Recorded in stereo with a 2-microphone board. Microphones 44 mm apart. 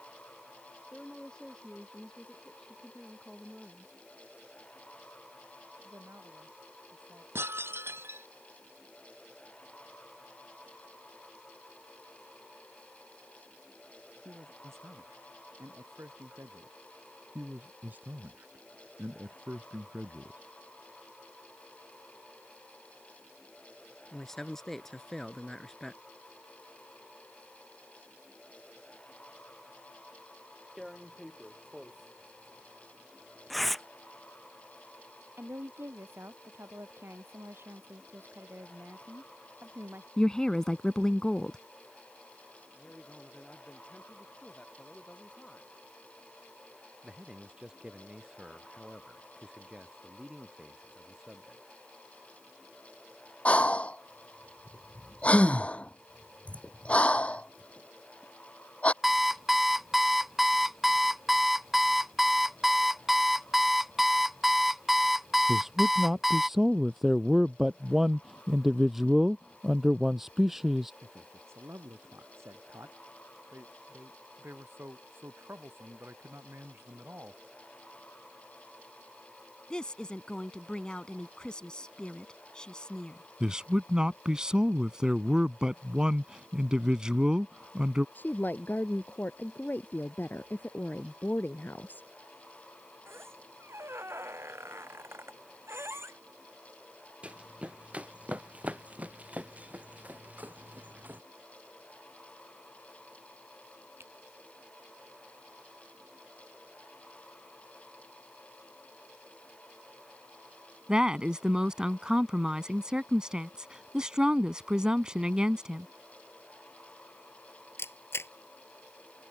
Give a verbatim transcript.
There are no associations with it that she could really call them her own. The novelist, she said. He was astonished, and at first incredulous. He was astonished, and at first incredulous. Only seven states have failed in that respect. Carrying paper close. I know you gave yourself the trouble of carrying similar assurances to his creditor American, of whom my... Your hair is like rippling gold. Mary Donovan, I've been tempted to kill that fellow a dozen times. The heading was just given may serve, however, to suggest the leading phases of the subject. This would not be so if there were but one individual under one species. I think it's a lovely plot, said Tot. They, they, they were so, so troublesome that I could not manage them at all. This isn't going to bring out any Christmas spirit, she sneered. This would not be so if there were but one individual under... She'd like Garden Court a great deal better if it were a boarding house. That is the most uncompromising circumstance, the strongest presumption against him.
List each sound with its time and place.
0.9 s a woman speaking: 20° left (ahead or behind)
5.8 s a woman speaking: 85° right
7.3 s dishes clattering: 65° right (ahead or behind)
14.2 s a man speaking: 75° right (ahead or behind)
17.4 s a man speaking: 45° right (ahead or behind)
24.1 s a man speaking: 5° left (ahead or behind)
30.8 s tearing paper: centre (ahead or behind)
35.4 s a woman speaking: 60° right (ahead or behind)
40.2 s a woman speaking: 15° left (ahead or behind)
42.8 s a man speaking: 30° left (ahead or behind)
47.0 s a man speaking: 15° right (ahead or behind)
53.5 s breathing: 25° left (ahead or behind)
59.0 s an alarm clock: 5° right (ahead or behind)
65.5 s a man speaking: 5° right (ahead or behind)
71.0 s a man speaking: 80° right
73.5 s a man speaking: 55° right (ahead or behind)
79.7 s a woman speaking: 20° left (ahead or behind)
83.4 s a man speaking: 20° right (ahead or behind)
88.2 s a woman speaking: 45° left (ahead or behind)
93.1 s a squeak: 65° right (ahead or behind)
97.2 s running footsteps: 30° right (ahead or behind); by 101.2 s 45° right (ahead or behind)
104.0 s a finger snap: 70° right (ahead or behind)
110.9 s a woman speaking: 20° right (ahead or behind)
117.8 s a camera shutter: 70° left (ahead or behind)